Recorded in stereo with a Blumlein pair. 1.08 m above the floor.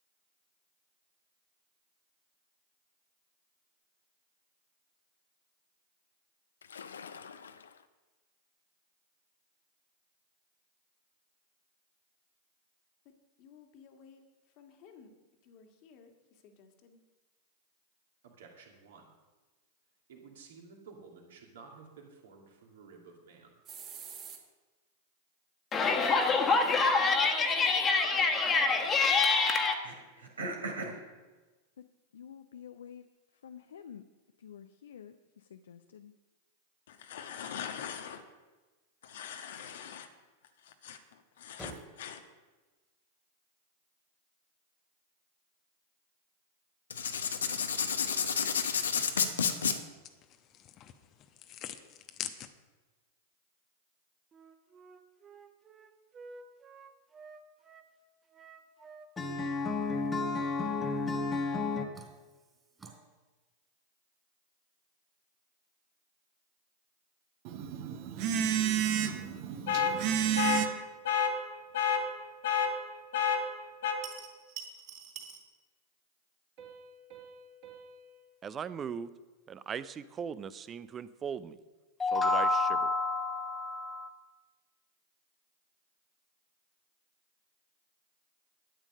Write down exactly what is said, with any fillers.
But you will be away from him if you are here, he suggested. Objection one. It would seem that the woman should not have been formed from the rib of man. But you will be away from him if you are here, he suggested. As I moved, an icy coldness seemed to enfold me, so that I shivered.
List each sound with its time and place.
6.6 s a splash: 70° left, 0.6 m
13.1 s a woman speaking: 40° left, 1.8 m
18.2 s a man speaking: 60° right, 2.5 m
23.6 s a hiss: 30° right, 2 m
25.7 s a shout: 25° left, 1.5 m
29.8 s throat clearing: 70° right, 2 m
31.8 s a woman speaking: 65° left, 0.5 m
36.9 s tearing paper: 60° left, 0.9 m
41.6 s a thud: 5° left, 2 m
46.9 s writing: 70° left, 0.9 m
50.0 s tearing paper: 35° left, 0.8 m
54.3 s a flute: 25° right, 0.9 m
59.2 s a guitar: 15° left, 1.4 m
62.0 s dripping: 15° right, 2.5 m
67.5 s a phone buzzing: 45° right, 1.0 m
69.7 s an alarm: 60° left, 2.5 m
74.0 s a dropped coin: 35° right, 3.5 m
76.6 s a piano: 45° right, 3.5 m
78.4 s a man speaking: 25° right, 0.5 m
82.0 s a chime: 15° left, 0.8 m